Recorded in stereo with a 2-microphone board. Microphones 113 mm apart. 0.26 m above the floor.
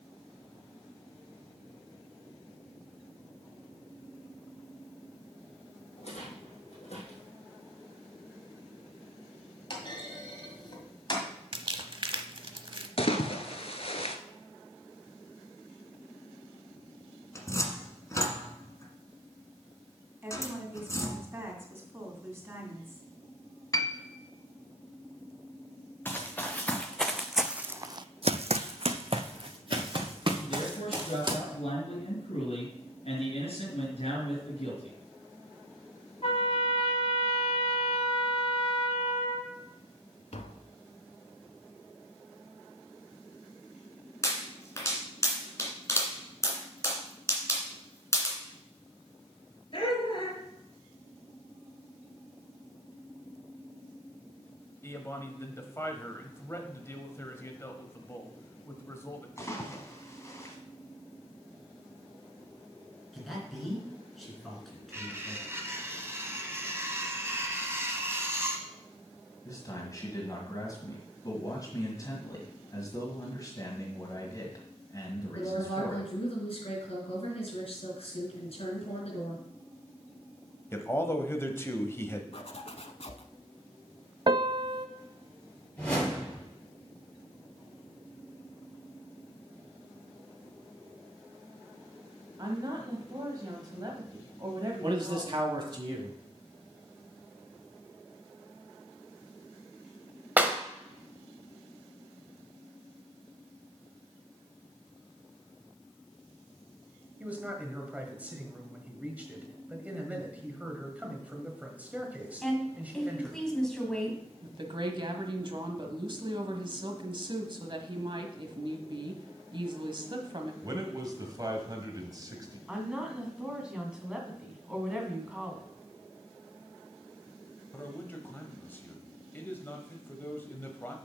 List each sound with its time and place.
6.0 s a rattle: 70° left (ahead or behind), 3 m
9.7 s a clunk: 45° left (ahead or behind), 1.8 m
11.5 s crumpling: 50° right (ahead or behind), 0.7 m
13.0 s a splash: 65° left (ahead or behind), 0.9 m
17.4 s a cupboard door: 30° left (ahead or behind), 1.5 m
20.2 s a woman speaking: 20° right (ahead or behind), 2.5 m
23.7 s a piano: 30° left (ahead or behind), 1.0 m
26.1 s running footsteps: 20° left (ahead or behind), 1.7 m; by 31.4 s 40° right (ahead or behind), 2.5 m
30.4 s a man speaking: 65° left (ahead or behind), 4.5 m
36.2 s a trumpet: 60° left (ahead or behind), 0.9 m
40.3 s tapping: 75° left (ahead or behind), 0.7 m
44.2 s a pop: 25° left (ahead or behind), 2 m
49.7 s laughter: 45° left (ahead or behind), 4.5 m
54.8 s a man speaking: 25° left (ahead or behind), 1.2 m
59.4 s a splash: 25° left (ahead or behind), 2.5 m
63.1 s a man speaking: centre (ahead or behind), 3 m
64.9 s cutlery clinking: 20° right (ahead or behind), 1.2 m
69.5 s a man speaking: 35° left (ahead or behind), 1.6 m
75.3 s a woman speaking: 60° left (ahead or behind), 4 m
80.7 s a man speaking: 25° left (ahead or behind), 1.0 m
82.3 s a zipper: 65° left (ahead or behind), 0.8 m
84.3 s a piano: 45° right (ahead or behind), 0.7 m
85.8 s a whoosh: 15° left (ahead or behind), 4.5 m
92.4 s a woman speaking: 40° right (ahead or behind), 1.4 m
94.8 s a man speaking: 40° right (ahead or behind), 1.4 m
100.4 s a clap: 15° right (ahead or behind), 1.1 m
107.2 s a man speaking: 15° right (ahead or behind), 1.6 m
112.4 s a woman speaking: 5° left (ahead or behind), 1.9 m
114.4 s a woman speaking: 45° right (ahead or behind), 1.3 m
120.6 s a man speaking: 35° right (ahead or behind), 1.4 m
122.7 s a woman speaking: 10° right (ahead or behind), 2.0 m
127.7 s a man speaking: 20° left (ahead or behind), 1.1 m